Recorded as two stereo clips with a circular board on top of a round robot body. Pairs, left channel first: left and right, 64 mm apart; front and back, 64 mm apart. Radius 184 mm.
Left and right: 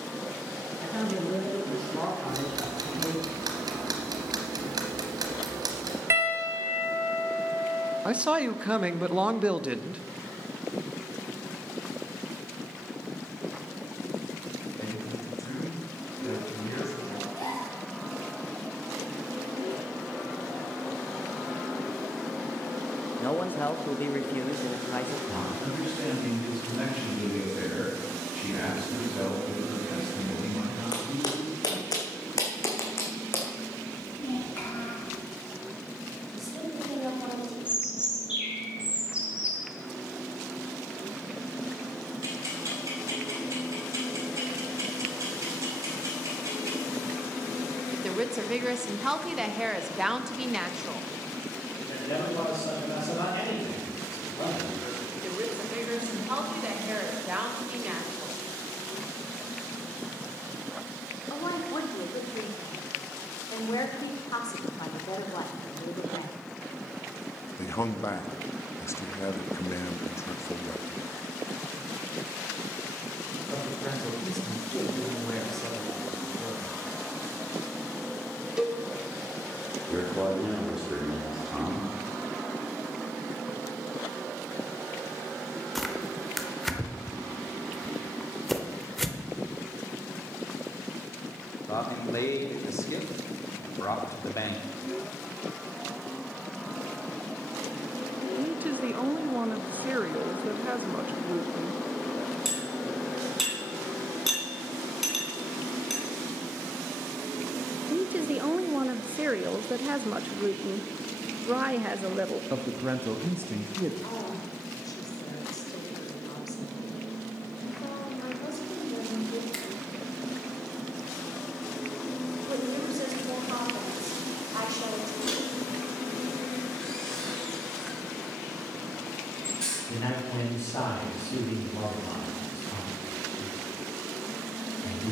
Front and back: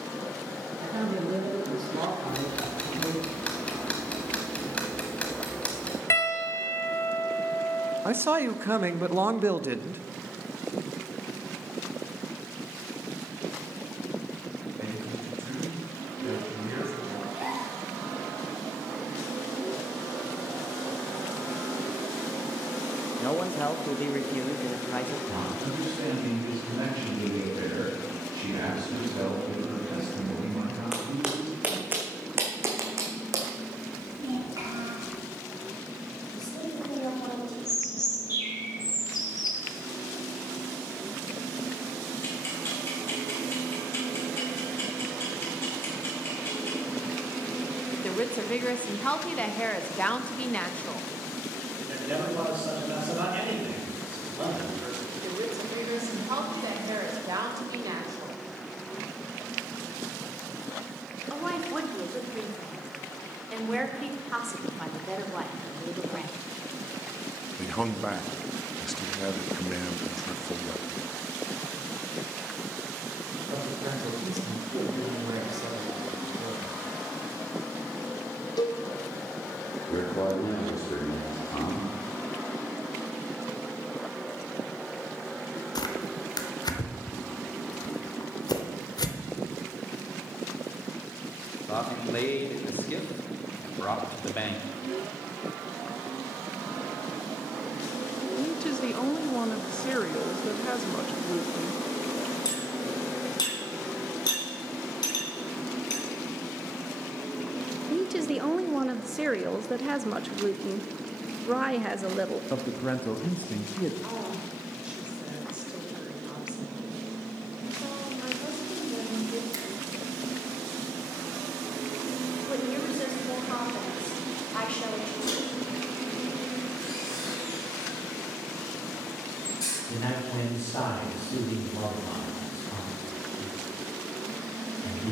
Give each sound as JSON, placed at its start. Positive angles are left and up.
{"t": 0.8, "sound": "a man speaking", "azimuth_deg": 165, "distance_m": 6.0}
{"t": 2.3, "sound": "ticking", "azimuth_deg": -70, "distance_m": 0.7}
{"t": 6.1, "sound": "a piano", "azimuth_deg": -45, "distance_m": 1.8}
{"t": 8.1, "sound": "a man speaking", "azimuth_deg": -150, "distance_m": 0.7}
{"t": 14.8, "sound": "a man speaking", "azimuth_deg": 125, "distance_m": 4.0}
{"t": 17.3, "sound": "a gasp", "azimuth_deg": 105, "distance_m": 7.0}
{"t": 23.2, "sound": "a man speaking", "azimuth_deg": 50, "distance_m": 0.8}
{"t": 25.3, "sound": "a man speaking", "azimuth_deg": -165, "distance_m": 4.0}
{"t": 30.9, "sound": "footsteps", "azimuth_deg": 95, "distance_m": 2.0}
{"t": 33.9, "sound": "a child speaking", "azimuth_deg": 150, "distance_m": 6.0}
{"t": 36.3, "sound": "a woman speaking", "azimuth_deg": 0, "distance_m": 5.0}
{"t": 37.6, "sound": "a bird", "azimuth_deg": -15, "distance_m": 6.0}
{"t": 42.2, "sound": "ticking", "azimuth_deg": -50, "distance_m": 5.5}
{"t": 47.9, "sound": "a woman speaking", "azimuth_deg": -20, "distance_m": 1.1}
{"t": 51.9, "sound": "a man speaking", "azimuth_deg": 115, "distance_m": 7.5}
{"t": 55.1, "sound": "a woman speaking", "azimuth_deg": -160, "distance_m": 2.5}
{"t": 61.3, "sound": "a woman speaking", "azimuth_deg": 90, "distance_m": 1.9}
{"t": 67.6, "sound": "a man speaking", "azimuth_deg": 85, "distance_m": 0.9}
{"t": 73.5, "sound": "a man speaking", "azimuth_deg": 175, "distance_m": 3.0}
{"t": 78.6, "sound": "a cowbell", "azimuth_deg": -10, "distance_m": 0.9}
{"t": 79.9, "sound": "a man speaking", "azimuth_deg": -10, "distance_m": 1.9}
{"t": 85.8, "sound": "tearing paper", "azimuth_deg": 0, "distance_m": 1.1}
{"t": 91.7, "sound": "a man speaking", "azimuth_deg": 55, "distance_m": 1.9}
{"t": 98.4, "sound": "a woman speaking", "azimuth_deg": -60, "distance_m": 0.8}
{"t": 102.5, "sound": "cutlery clinking", "azimuth_deg": 0, "distance_m": 3.5}
{"t": 107.9, "sound": "a woman speaking", "azimuth_deg": -105, "distance_m": 0.7}
{"t": 112.5, "sound": "a man speaking", "azimuth_deg": -55, "distance_m": 1.0}
{"t": 114.0, "sound": "a woman speaking", "azimuth_deg": 105, "distance_m": 2.5}
{"t": 119.5, "sound": "a finger snap", "azimuth_deg": 170, "distance_m": 2.0}
{"t": 122.5, "sound": "a woman speaking", "azimuth_deg": -70, "distance_m": 2.5}
{"t": 125.2, "sound": "a microwave", "azimuth_deg": 10, "distance_m": 7.5}
{"t": 129.9, "sound": "a man speaking", "azimuth_deg": 45, "distance_m": 5.0}